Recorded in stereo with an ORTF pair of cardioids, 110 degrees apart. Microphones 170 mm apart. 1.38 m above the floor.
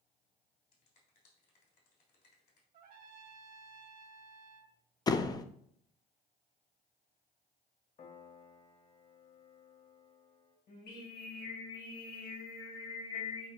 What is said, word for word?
Me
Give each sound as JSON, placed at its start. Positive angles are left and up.
{"t": 0.7, "sound": "a finger snap", "azimuth_deg": 60, "distance_m": 3.5}
{"t": 2.7, "sound": "a trumpet", "azimuth_deg": -60, "distance_m": 1.1}
{"t": 5.1, "sound": "a door slam", "azimuth_deg": 25, "distance_m": 0.6}
{"t": 8.0, "sound": "a piano", "azimuth_deg": 40, "distance_m": 0.9}
{"t": 10.7, "sound": "singing", "azimuth_deg": 60, "distance_m": 3.0}